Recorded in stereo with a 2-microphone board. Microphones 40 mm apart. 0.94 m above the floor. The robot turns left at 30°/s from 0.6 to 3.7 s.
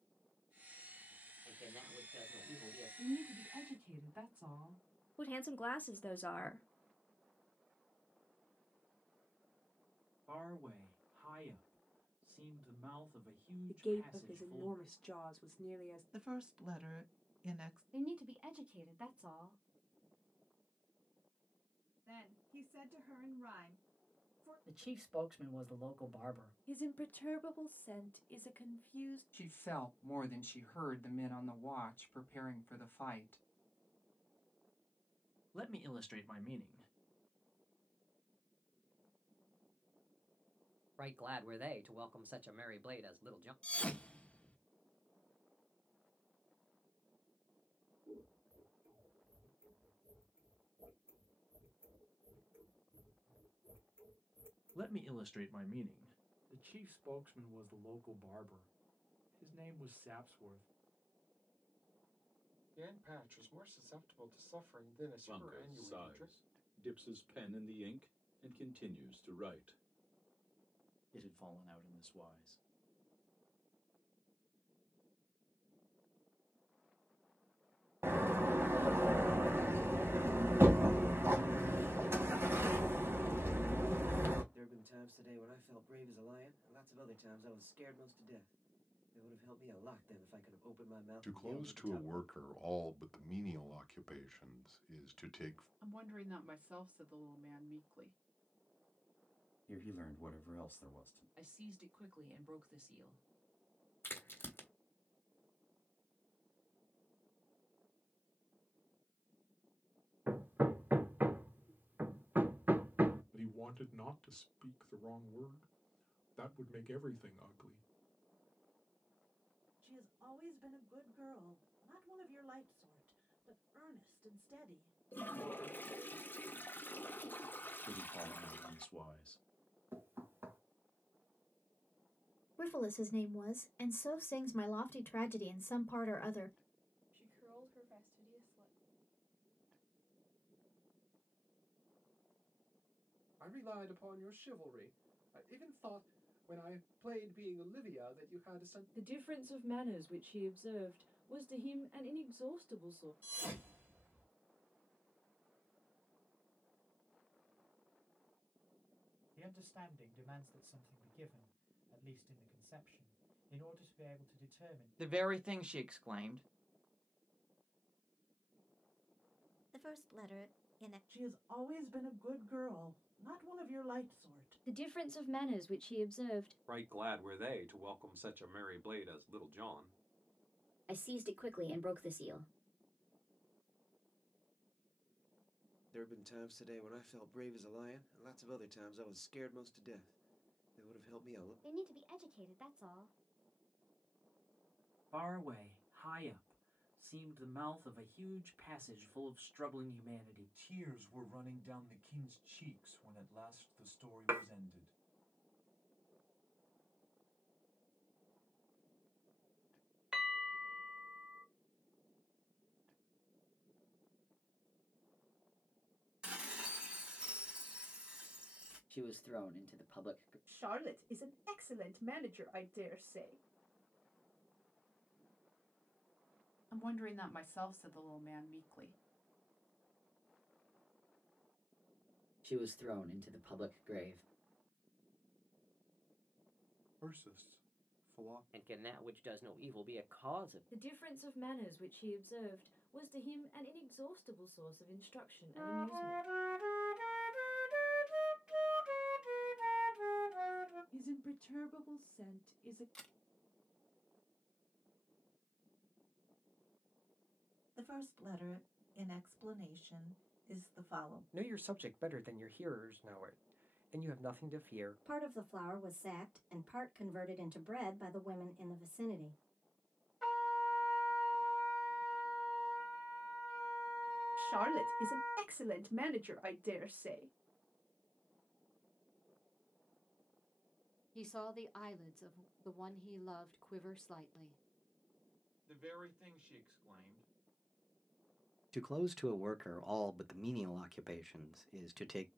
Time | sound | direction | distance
1.4 | a man speaking | 45° right | 2 m
3.0 | a woman speaking | 60° right (ahead or behind) | 2.5 m
5.2 | a woman speaking | 45° left (ahead or behind) | 0.8 m
10.3 | a man speaking | 30° right (ahead or behind) | 2 m
13.7 | a woman speaking | 10° left (ahead or behind) | 0.9 m
16.1 | a woman speaking | 20° right (ahead or behind) | 0.8 m
17.9 | a woman speaking | 30° right (ahead or behind) | 1.2 m
22.1 | a woman speaking | 70° right (ahead or behind) | 1.7 m
24.7 | a man speaking | 15° right (ahead or behind) | 1.7 m
26.7 | a woman speaking | 45° left (ahead or behind) | 0.7 m
29.3 | a woman speaking | 60° left (ahead or behind) | 1.5 m
35.5 | a man speaking | 10° left (ahead or behind) | 0.9 m
41.0 | a man speaking | 45° right (ahead or behind) | 0.6 m
43.6 | a thud | 30° left (ahead or behind) | 0.6 m
48.1 | scissors | 75° right (ahead or behind) | 1.5 m
54.8 | a man speaking | centre (ahead or behind) | 0.6 m
56.5 | a man speaking | 45° right (ahead or behind) | 1.5 m
62.8 | a man speaking | 50° right (ahead or behind) | 2.5 m
65.3 | a man speaking | 35° right (ahead or behind) | 1.9 m
71.1 | a man speaking | 15° left (ahead or behind) | 1.0 m
78.0 | a door slam | 85° right | 1.0 m
84.5 | a man speaking | 55° right (ahead or behind) | 1.9 m
91.2 | a man speaking | 5° left (ahead or behind) | 0.8 m
95.8 | a woman speaking | 35° right (ahead or behind) | 1.5 m
99.7 | a man speaking | 50° left (ahead or behind) | 1.5 m
101.4 | a woman speaking | 25° right (ahead or behind) | 1.8 m
104.0 | a crack | 65° left (ahead or behind) | 1.3 m
110.3 | hammering | 50° right (ahead or behind) | 0.5 m
113.3 | a man speaking | 15° left (ahead or behind) | 1.3 m
119.8 | a woman speaking | 50° right (ahead or behind) | 1.7 m
125.1 | a toilet flushing | 55° left (ahead or behind) | 0.6 m
127.9 | a man speaking | 25° left (ahead or behind) | 1.0 m
129.9 | knocking | 70° right (ahead or behind) | 1.0 m
132.6 | a woman speaking | 65° left (ahead or behind) | 0.8 m
137.1 | a woman speaking | 50° right (ahead or behind) | 2.5 m
143.4 | a man speaking | 60° right (ahead or behind) | 1.7 m
148.9 | a woman speaking | 45° right (ahead or behind) | 1.9 m
153.2 | a thud | 50° right (ahead or behind) | 2.5 m
159.4 | a man speaking | 50° right (ahead or behind) | 2.5 m
165.0 | a woman speaking | 25° right (ahead or behind) | 0.7 m
169.7 | a woman speaking | 5° right (ahead or behind) | 0.6 m
171.1 | a woman speaking | 65° right (ahead or behind) | 1.5 m
174.7 | a woman speaking | 20° left (ahead or behind) | 0.7 m
176.7 | a man speaking | 60° right (ahead or behind) | 0.9 m
180.9 | a woman speaking | 45° right (ahead or behind) | 2.5 m
185.9 | a man speaking | 5° left (ahead or behind) | 0.6 m
191.6 | a woman speaking | 25° right (ahead or behind) | 0.7 m
195.1 | a man speaking | 65° right (ahead or behind) | 2 m
200.6 | a man speaking | 45° right (ahead or behind) | 2.5 m
204.3 | dishes clattering | 80° right | 0.8 m
210.1 | a bell | 20° right (ahead or behind) | 1.1 m
216.2 | dishes clattering | 25° right (ahead or behind) | 2.5 m
218.9 | a man speaking | 40° left (ahead or behind) | 0.7 m
220.5 | a woman speaking | 70° right (ahead or behind) | 1.0 m
226.7 | a woman speaking | 55° left (ahead or behind) | 1.6 m
232.4 | a man speaking | 45° right (ahead or behind) | 2.5 m
237.0 | a man speaking | 55° right (ahead or behind) | 0.9 m
238.5 | a man speaking | 55° right (ahead or behind) | 0.6 m
240.7 | a woman speaking | 50° left (ahead or behind) | 1.1 m
245.6 | a flute | 20° right (ahead or behind) | 0.8 m
250.9 | a woman speaking | 25° left (ahead or behind) | 0.9 m
252.9 | a camera shutter | 15° left (ahead or behind) | 1.0 m
257.8 | a woman speaking | 70° right (ahead or behind) | 1.8 m
261.3 | a man speaking | 55° right (ahead or behind) | 0.6 m
265.1 | a woman speaking | 35° right (ahead or behind) | 2 m
270.2 | a trumpet | centre (ahead or behind) | 1.6 m
274.4 | a woman speaking | 45° right (ahead or behind) | 0.8 m
281.1 | a woman speaking | 15° left (ahead or behind) | 0.8 m
285.7 | a woman speaking | 25° right (ahead or behind) | 1.8 m
288.7 | a man speaking | 10° right (ahead or behind) | 0.5 m